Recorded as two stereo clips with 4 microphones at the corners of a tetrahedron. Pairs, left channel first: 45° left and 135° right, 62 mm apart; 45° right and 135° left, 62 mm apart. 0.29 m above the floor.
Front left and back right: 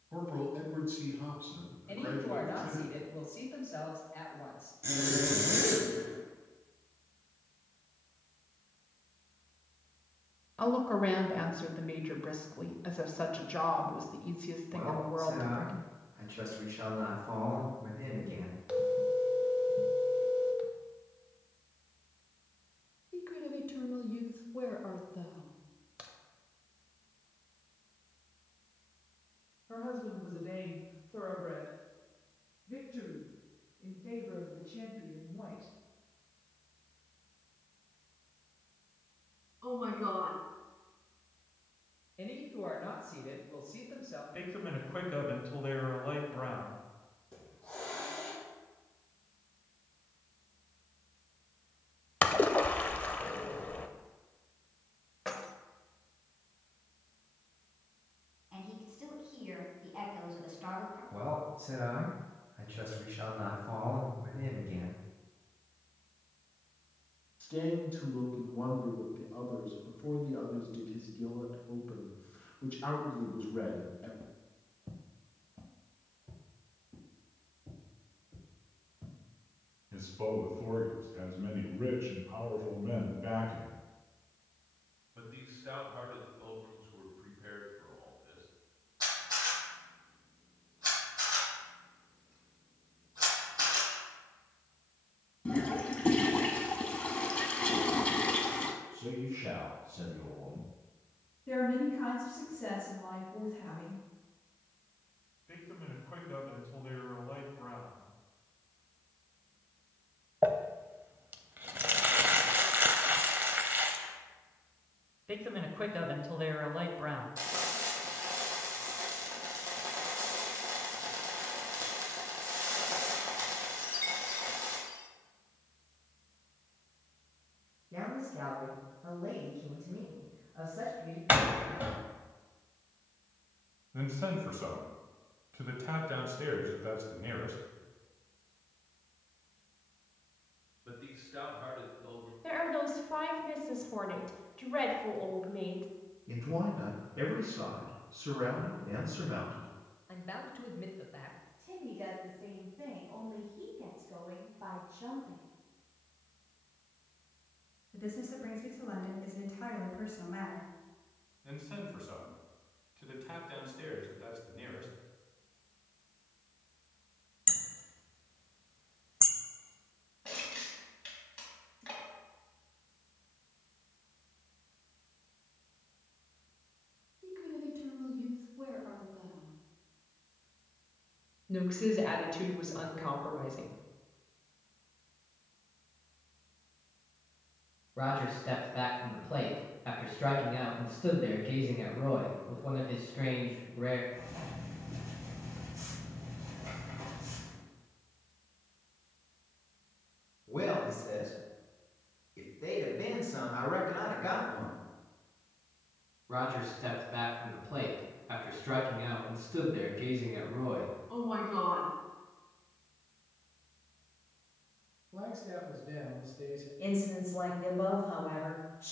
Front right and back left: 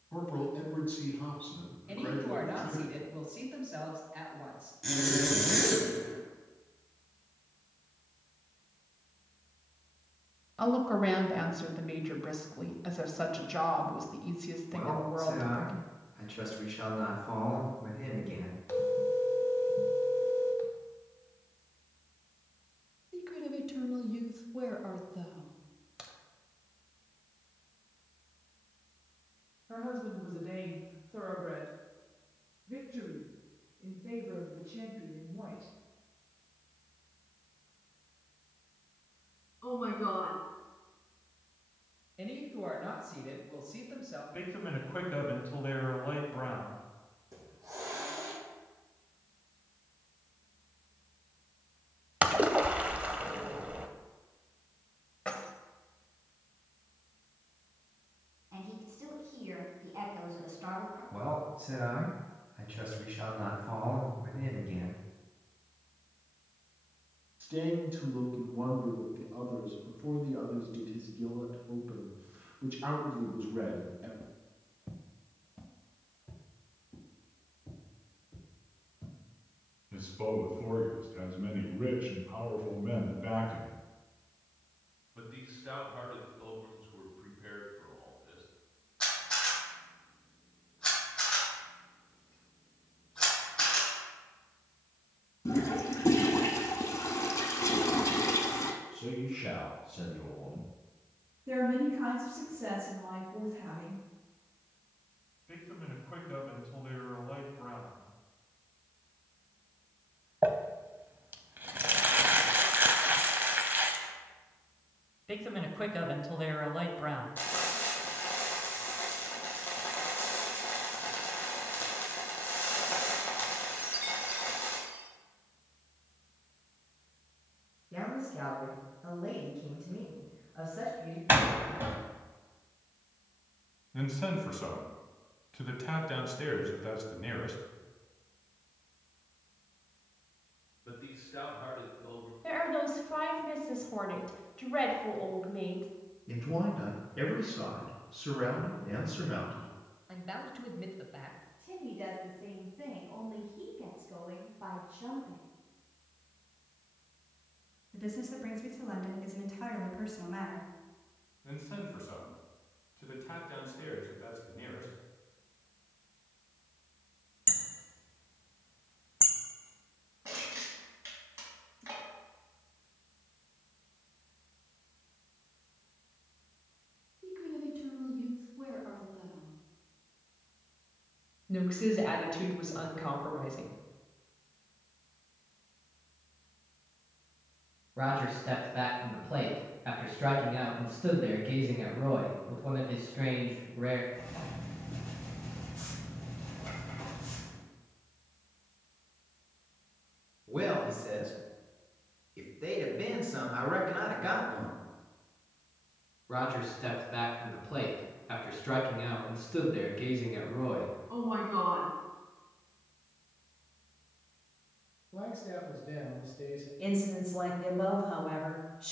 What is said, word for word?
Corporal Edward C. Hobson, a Any who are graduate not lieutenant. seated will seat themselves at once. "I'll look around," answered the Major briskly, as if such a job was the easiest thing in the "Well," said world for I, him. "I trust we shall not fall with him again." Secret of eternal youth, where art thou? Her husband was a Dane, thoroughbred. Victory in favor of the champion in white. Oh my God. Any who are not seated will seat themselves. Bake them in a quick oven till they are a light brown. And he could still hear the echoes of the startled cry. "Well," said I, "I trust we shall not fall with him again." Standing to look in wonder with the others, before the others did his gullet open, which outwardly was red, and his foe Ithoriast has many rich and powerful men to back him. But these stout-hearted pilgrims were prepared for all this. "So you shall," said the old woman. There are many kinds of success in life worth having. Bake them in a quick oven till they are a light brown. Bake them in a quick oven till they are a light brown. Down this gallery, a lady came to meet me, of such beauty. Then send for some. To the tap downstairs, if that's the nearest. But these stout-hearted pilgrims... There are those five Misses Hornet, dreadful old maids, entwined on every side, surrounded and surmounted. I'm bound to admit the fact. Timmy does the same thing, only he gets going by jumping. The business that brings me to London is an entirely personal matter. Then send for some. To the tap downstairs, if that's the nearest. Secret of eternal youth, where art thou? Nooks's attitude was uncompromising. Roger stepped back from the plate after striking out and stood there gazing at Roy with one of his strange, rare... "Well," he says, "if they'd have been some, I reckon I'd have got one." Roger stepped back from the plate after striking out and stood there gazing at Roy. "Oh my God." Flagstaff was down, the stays... Incidents like the above, however,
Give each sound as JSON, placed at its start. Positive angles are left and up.
{"t": 0.1, "sound": "a man speaking", "azimuth_deg": -100, "distance_m": 2.0}
{"t": 1.9, "sound": "a woman speaking", "azimuth_deg": 80, "distance_m": 2.0}
{"t": 4.8, "sound": "a zipper", "azimuth_deg": -135, "distance_m": 1.5}
{"t": 10.6, "sound": "a woman speaking", "azimuth_deg": 35, "distance_m": 0.9}
{"t": 14.7, "sound": "a man speaking", "azimuth_deg": -135, "distance_m": 3.0}
{"t": 18.7, "sound": "a phone ringing", "azimuth_deg": -70, "distance_m": 0.9}
{"t": 23.1, "sound": "a woman speaking", "azimuth_deg": 55, "distance_m": 1.0}
{"t": 26.0, "sound": "a crack", "azimuth_deg": -160, "distance_m": 0.9}
{"t": 29.7, "sound": "a woman speaking", "azimuth_deg": 90, "distance_m": 1.8}
{"t": 32.7, "sound": "a woman speaking", "azimuth_deg": 110, "distance_m": 3.5}
{"t": 39.6, "sound": "a woman speaking", "azimuth_deg": -95, "distance_m": 2.0}
{"t": 42.2, "sound": "a woman speaking", "azimuth_deg": 65, "distance_m": 1.0}
{"t": 44.3, "sound": "a man speaking", "azimuth_deg": -10, "distance_m": 1.1}
{"t": 47.3, "sound": "a hiss", "azimuth_deg": 115, "distance_m": 3.0}
{"t": 52.2, "sound": "a splash", "azimuth_deg": 90, "distance_m": 0.5}
{"t": 55.2, "sound": "keys jangling", "azimuth_deg": -35, "distance_m": 0.6}
{"t": 58.5, "sound": "a woman speaking", "azimuth_deg": 155, "distance_m": 2.5}
{"t": 61.1, "sound": "a man speaking", "azimuth_deg": -170, "distance_m": 1.4}
{"t": 67.4, "sound": "a man speaking", "azimuth_deg": 100, "distance_m": 2.0}
{"t": 74.2, "sound": "footsteps", "azimuth_deg": -165, "distance_m": 1.2}
{"t": 79.9, "sound": "a man speaking", "azimuth_deg": -165, "distance_m": 2.0}
{"t": 85.2, "sound": "a man speaking", "azimuth_deg": -165, "distance_m": 2.5}
{"t": 89.0, "sound": "a camera shutter", "azimuth_deg": -120, "distance_m": 3.0}
{"t": 95.5, "sound": "a toilet flushing", "azimuth_deg": -25, "distance_m": 0.8}
{"t": 98.9, "sound": "a man speaking", "azimuth_deg": -130, "distance_m": 1.9}
{"t": 101.5, "sound": "a woman speaking", "azimuth_deg": 110, "distance_m": 3.0}
{"t": 105.5, "sound": "a man speaking", "azimuth_deg": 30, "distance_m": 1.4}
{"t": 110.4, "sound": "crumpling", "azimuth_deg": 180, "distance_m": 0.5}
{"t": 115.3, "sound": "a man speaking", "azimuth_deg": -140, "distance_m": 0.9}
{"t": 117.4, "sound": "frying", "azimuth_deg": -100, "distance_m": 1.9}
{"t": 123.8, "sound": "a chime", "azimuth_deg": 80, "distance_m": 0.6}
{"t": 127.9, "sound": "a man speaking", "azimuth_deg": -145, "distance_m": 2.5}
{"t": 131.3, "sound": "a door slam", "azimuth_deg": 175, "distance_m": 0.9}
{"t": 133.9, "sound": "a man speaking", "azimuth_deg": -130, "distance_m": 1.4}
{"t": 140.8, "sound": "a man speaking", "azimuth_deg": -80, "distance_m": 3.5}
{"t": 142.4, "sound": "a woman speaking", "azimuth_deg": -10, "distance_m": 1.2}
{"t": 146.3, "sound": "a man speaking", "azimuth_deg": -130, "distance_m": 2.5}
{"t": 150.1, "sound": "a man speaking", "azimuth_deg": 65, "distance_m": 1.1}
{"t": 151.6, "sound": "a woman speaking", "azimuth_deg": -165, "distance_m": 1.8}
{"t": 157.9, "sound": "a woman speaking", "azimuth_deg": 45, "distance_m": 2.0}
{"t": 161.4, "sound": "a man speaking", "azimuth_deg": -65, "distance_m": 2.5}
{"t": 167.5, "sound": "hammering", "azimuth_deg": -30, "distance_m": 0.8}
{"t": 170.2, "sound": "crushing", "azimuth_deg": 115, "distance_m": 2.5}
{"t": 177.2, "sound": "a woman speaking", "azimuth_deg": -170, "distance_m": 3.0}
{"t": 181.5, "sound": "a woman speaking", "azimuth_deg": -5, "distance_m": 1.4}
{"t": 188.0, "sound": "a man speaking", "azimuth_deg": 100, "distance_m": 1.5}
{"t": 194.1, "sound": "writing", "azimuth_deg": -110, "distance_m": 3.0}
{"t": 200.5, "sound": "a man speaking", "azimuth_deg": 80, "distance_m": 2.5}
{"t": 206.3, "sound": "a man speaking", "azimuth_deg": -115, "distance_m": 3.0}
{"t": 211.1, "sound": "a woman speaking", "azimuth_deg": 145, "distance_m": 2.0}
{"t": 215.1, "sound": "a man speaking", "azimuth_deg": -105, "distance_m": 3.5}
{"t": 216.8, "sound": "a woman speaking", "azimuth_deg": 40, "distance_m": 1.2}